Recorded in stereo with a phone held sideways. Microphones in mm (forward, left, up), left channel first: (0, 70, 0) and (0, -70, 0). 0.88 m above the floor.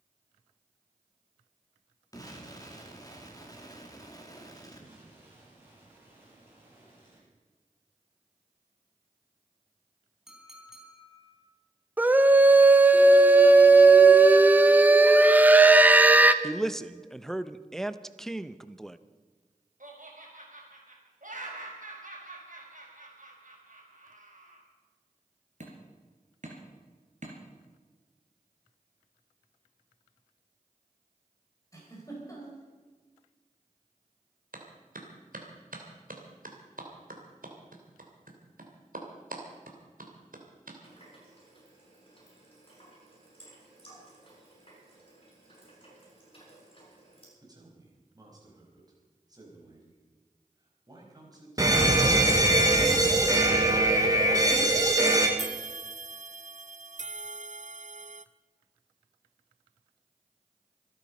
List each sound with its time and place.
2.1 s an explosion: 25° left (ahead or behind), 2.5 m
4.8 s an explosion: 15° right (ahead or behind), 6.5 m
10.3 s a clink: 5° right (ahead or behind), 4 m
12.0 s a scream: 15° right (ahead or behind), 0.8 m
16.4 s a man speaking: 5° left (ahead or behind), 0.6 m
19.8 s laughter: 70° right (ahead or behind), 4.5 m
25.6 s hammering: 60° right (ahead or behind), 3.5 m
31.7 s a giggle: 25° left (ahead or behind), 4.5 m
34.5 s a clap: 85° right, 2.5 m
40.8 s a running tap: 40° left (ahead or behind), 7 m
47.4 s a man speaking: 30° right (ahead or behind), 5 m
51.6 s a fire alarm: 25° right (ahead or behind), 1.9 m
55.4 s a bell: 60° right (ahead or behind), 0.5 m